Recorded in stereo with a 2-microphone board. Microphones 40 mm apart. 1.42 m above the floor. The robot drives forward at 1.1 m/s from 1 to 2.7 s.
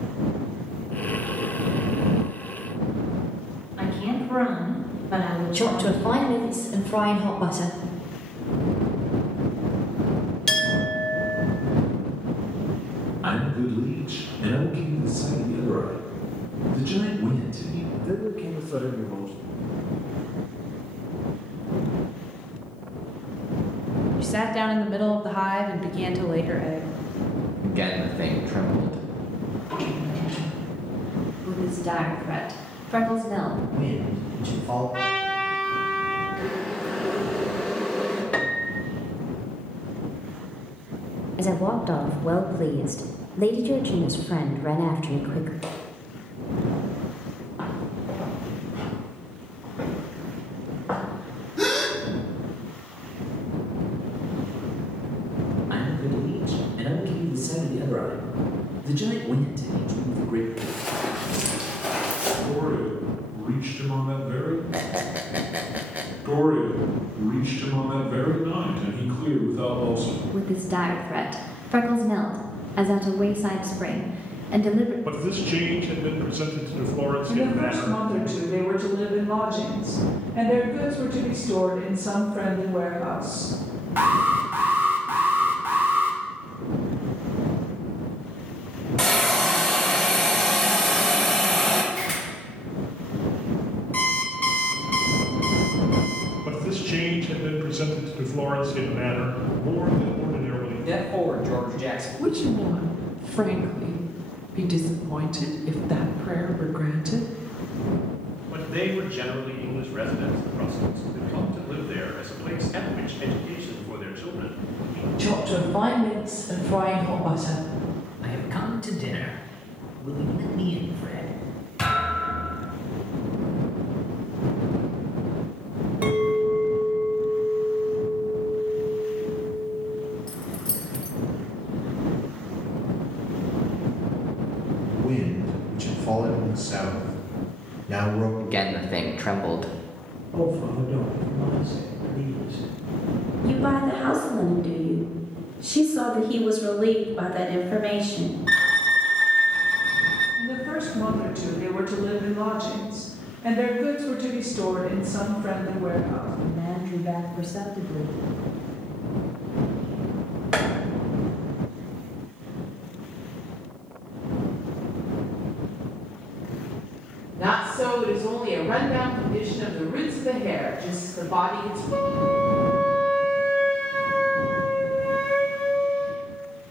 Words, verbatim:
I can't run, but I will chop to fine mince and fry in hot butter. I'm a good leech, and I will give you the sight of the other eye. The giant went to me. Then there came a sudden revulsion. She sat down in the middle of the hive and began to lay her egg. Again the thing trembled. With this dire threat, Freckles knelt. Wind into the fall. As I walked off, well pleased, Lady Georgina's friend ran after me quickly. I'm a good leech, and I will give you the sight of the other eye. The giant went to me with the great book. Doria reached him on that very Doria reached him on that very night, and he cleared without loss. With this dire threat, Freckles knelt, as at a wayside spring, and delivered. But this change had been presented to the Florence. In the first month or two, they were to live in lodgings, and their goods were to be stored in some friendly warehouse. But this change had been presented to the Florence in a manner more than ordinarily. Step forward, George Jackson. Would you one, frankly, be disappointed if that prayer were granted? But they were generally English residents of Brussels who come to live there as a place at which education for their children. Chopped to fine mince and fry in hot butter. I have come to dinner. Will you let me in, Fred? South. Now rope. Again the thing trembled. Oh, Father, don't, for my sake, please. You buy the house woman, do you? She saw that he was relieved by that information. In the first month or two, they were to live in lodgings, and their goods were to be stored in some friendly warehouse. The man drew back perceptibly. Not so, it is only a rundown condition of the roots of the hair, just as the body gets...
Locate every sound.
3.8 s a woman speaking: 50° right (ahead or behind), 2.5 m
5.5 s a woman speaking: 55° left (ahead or behind), 0.7 m
10.5 s a clink: 10° left (ahead or behind), 0.9 m
13.2 s a man speaking: 85° right, 1.3 m
17.9 s a man speaking: 40° right (ahead or behind), 0.7 m
24.2 s a woman speaking: 10° left (ahead or behind), 0.5 m
27.6 s a man speaking: 75° right (ahead or behind), 0.7 m
29.5 s a drawer: 20° left (ahead or behind), 3.5 m
31.4 s a woman speaking: 10° right (ahead or behind), 2.5 m
33.6 s a man speaking: 45° right (ahead or behind), 1.8 m
34.9 s a trumpet: 5° left (ahead or behind), 1.8 m
36.4 s boiling: 5° right (ahead or behind), 1.8 m
38.3 s a piano: 35° left (ahead or behind), 0.6 m
41.4 s a woman speaking: 70° left (ahead or behind), 0.6 m
45.6 s footsteps: 10° right (ahead or behind), 1.5 m; by 51.0 s 70° right (ahead or behind), 5 m
51.6 s a gasp: 5° left (ahead or behind), 0.8 m
55.7 s a man speaking: 85° right, 1.5 m
60.6 s running footsteps: centre (ahead or behind), 1.7 m; by 62.3 s 30° right (ahead or behind), 2 m
62.4 s a man speaking: 65° right (ahead or behind), 2 m
64.7 s a squeak: 45° right (ahead or behind), 0.6 m
66.2 s a man speaking: 75° right (ahead or behind), 3.5 m
70.3 s a woman speaking: 45° right (ahead or behind), 1.1 m
75.0 s a man speaking: 55° right (ahead or behind), 0.9 m
77.3 s a woman speaking: 80° right, 2 m
84.0 s an alarm: 60° right (ahead or behind), 0.8 m
89.0 s a hiss: 10° left (ahead or behind), 1.3 m
91.9 s a camera shutter: 5° left (ahead or behind), 3 m
93.9 s an alarm clock: 50° left (ahead or behind), 0.8 m
96.5 s a man speaking: 20° right (ahead or behind), 1.4 m
100.8 s a man speaking: 15° right (ahead or behind), 2.5 m
102.2 s a woman speaking: 25° right (ahead or behind), 1.2 m
108.5 s a man speaking: 55° right (ahead or behind), 1.8 m
115.2 s a woman speaking: 5° right (ahead or behind), 1.1 m
118.2 s a man speaking: 30° left (ahead or behind), 1.8 m
121.8 s a thud: 20° left (ahead or behind), 3 m
126.0 s a clink: 45° right (ahead or behind), 0.6 m
130.3 s keys jangling: 15° left (ahead or behind), 0.7 m
134.9 s a man speaking: 5° right (ahead or behind), 3 m
138.4 s a man speaking: 40° left (ahead or behind), 0.6 m
140.3 s a man speaking: 70° right (ahead or behind), 2.5 m
143.4 s a woman speaking: 25° right (ahead or behind), 2.0 m
148.5 s a violin: 25° left (ahead or behind), 0.8 m
150.4 s a woman speaking: 60° right (ahead or behind), 1.0 m
156.4 s a woman speaking: 20° left (ahead or behind), 3 m
160.5 s tapping: 25° right (ahead or behind), 2.5 m
167.4 s a woman speaking: 80° right, 2.5 m
171.9 s a flute: 25° left (ahead or behind), 1.1 m